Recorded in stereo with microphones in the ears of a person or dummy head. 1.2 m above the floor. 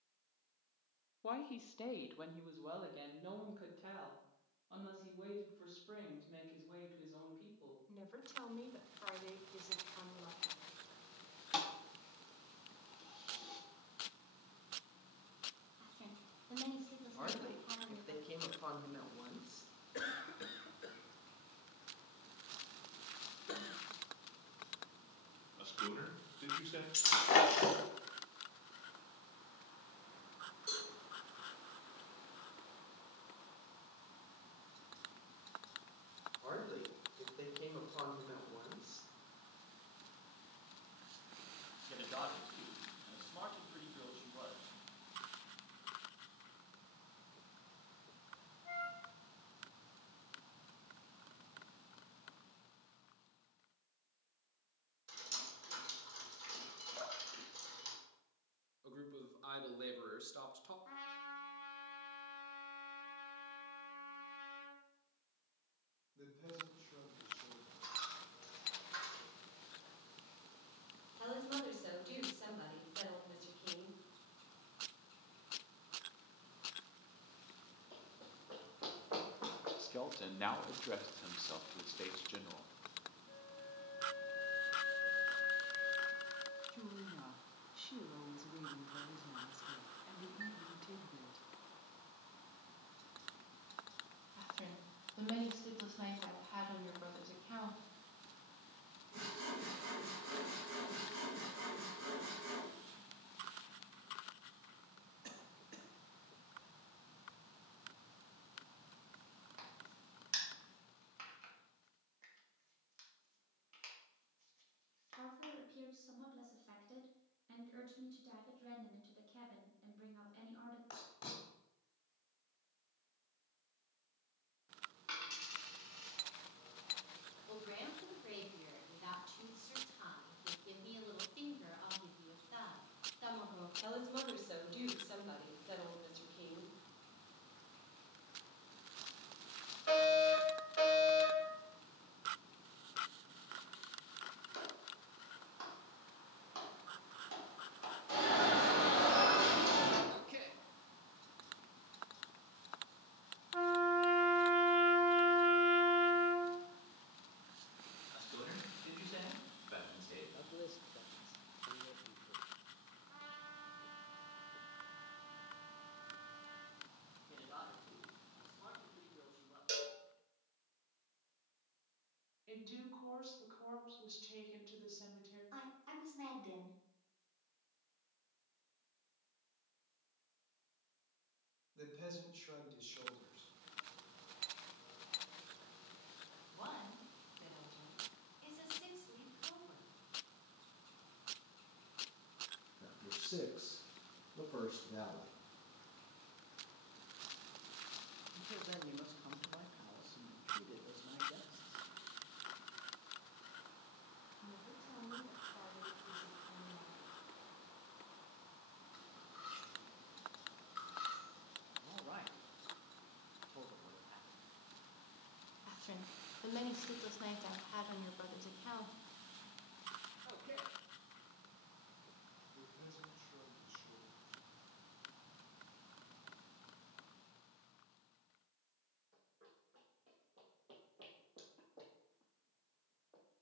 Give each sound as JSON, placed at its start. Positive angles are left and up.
{"t": 1.2, "sound": "a woman speaking", "side_deg": 60, "distance_m": 0.5}
{"t": 7.9, "sound": "a woman speaking", "side_deg": 0, "distance_m": 1.0}
{"t": 11.5, "sound": "a thud", "side_deg": 0, "distance_m": 0.9}
{"t": 15.8, "sound": "a woman speaking", "side_deg": -15, "distance_m": 1.6}
{"t": 17.1, "sound": "a woman speaking", "side_deg": 0, "distance_m": 1.3}
{"t": 19.9, "sound": "a cough", "side_deg": 55, "distance_m": 0.7}
{"t": 25.6, "sound": "a man speaking", "side_deg": -50, "distance_m": 1.9}
{"t": 26.9, "sound": "breaking glass", "side_deg": 45, "distance_m": 1.4}
{"t": 30.7, "sound": "a cowbell", "side_deg": -45, "distance_m": 3.5}
{"t": 36.4, "sound": "a woman speaking", "side_deg": -20, "distance_m": 1.6}
{"t": 41.9, "sound": "a man speaking", "side_deg": -10, "distance_m": 1.5}
{"t": 48.6, "sound": "a flute", "side_deg": 35, "distance_m": 1.1}
{"t": 55.1, "sound": "dripping", "side_deg": -75, "distance_m": 3.5}
{"t": 57.0, "sound": "dripping", "side_deg": 0, "distance_m": 0.8}
{"t": 58.8, "sound": "a man speaking", "side_deg": -70, "distance_m": 0.9}
{"t": 60.9, "sound": "a trumpet", "side_deg": 45, "distance_m": 1.5}
{"t": 66.2, "sound": "a man speaking", "side_deg": -60, "distance_m": 2.0}
{"t": 67.8, "sound": "a dropped coin", "side_deg": -65, "distance_m": 3.0}
{"t": 71.2, "sound": "a woman speaking", "side_deg": -35, "distance_m": 3.5}
{"t": 77.9, "sound": "running footsteps", "side_deg": -5, "distance_m": 1.6}
{"t": 79.8, "sound": "a man speaking", "side_deg": 5, "distance_m": 0.6}
{"t": 83.3, "sound": "a flute", "side_deg": 45, "distance_m": 0.6}
{"t": 86.7, "sound": "a woman speaking", "side_deg": 0, "distance_m": 0.6}
{"t": 90.4, "sound": "a chime", "side_deg": -75, "distance_m": 0.6}
{"t": 94.4, "sound": "a woman speaking", "side_deg": -15, "distance_m": 1.5}
{"t": 99.1, "sound": "sawing", "side_deg": -75, "distance_m": 1.9}
{"t": 105.2, "sound": "a cough", "side_deg": -50, "distance_m": 1.3}
{"t": 109.6, "sound": "a crack", "side_deg": -45, "distance_m": 1.2}
{"t": 115.1, "sound": "a woman speaking", "side_deg": -55, "distance_m": 1.3}
{"t": 120.9, "sound": "writing", "side_deg": 30, "distance_m": 1.9}
{"t": 125.1, "sound": "a dropped coin", "side_deg": -15, "distance_m": 2.0}
{"t": 127.5, "sound": "a woman speaking", "side_deg": -55, "distance_m": 2.5}
{"t": 133.8, "sound": "a woman speaking", "side_deg": -30, "distance_m": 2.0}
{"t": 139.9, "sound": "a fire alarm", "side_deg": -65, "distance_m": 2.5}
{"t": 144.6, "sound": "a clap", "side_deg": -75, "distance_m": 2.0}
{"t": 148.1, "sound": "an alarm", "side_deg": -85, "distance_m": 3.0}
{"t": 150.1, "sound": "a man speaking", "side_deg": -40, "distance_m": 0.6}
{"t": 153.5, "sound": "a trumpet", "side_deg": -5, "distance_m": 0.8}
{"t": 158.1, "sound": "a man speaking", "side_deg": -65, "distance_m": 3.0}
{"t": 160.3, "sound": "a man speaking", "side_deg": 40, "distance_m": 0.5}
{"t": 163.1, "sound": "a trumpet", "side_deg": -20, "distance_m": 1.1}
{"t": 167.3, "sound": "a man speaking", "side_deg": -25, "distance_m": 2.5}
{"t": 169.7, "sound": "a cowbell", "side_deg": -60, "distance_m": 0.7}
{"t": 172.5, "sound": "a woman speaking", "side_deg": -50, "distance_m": 2.5}
{"t": 175.5, "sound": "a woman speaking", "side_deg": -25, "distance_m": 2.5}
{"t": 181.8, "sound": "a man speaking", "side_deg": -75, "distance_m": 3.0}
{"t": 186.5, "sound": "a woman speaking", "side_deg": -90, "distance_m": 3.5}
{"t": 192.8, "sound": "a man speaking", "side_deg": 10, "distance_m": 1.1}
{"t": 198.3, "sound": "a man speaking", "side_deg": -40, "distance_m": 0.7}
{"t": 204.4, "sound": "a woman speaking", "side_deg": 10, "distance_m": 1.1}
{"t": 208.9, "sound": "cutlery clinking", "side_deg": -5, "distance_m": 1.1}
{"t": 211.8, "sound": "a man speaking", "side_deg": -20, "distance_m": 0.6}
{"t": 215.7, "sound": "a woman speaking", "side_deg": 65, "distance_m": 0.7}
{"t": 220.2, "sound": "a man speaking", "side_deg": -45, "distance_m": 0.7}
{"t": 222.5, "sound": "a man speaking", "side_deg": -75, "distance_m": 1.4}
{"t": 229.1, "sound": "running footsteps", "side_deg": -50, "distance_m": 2.5}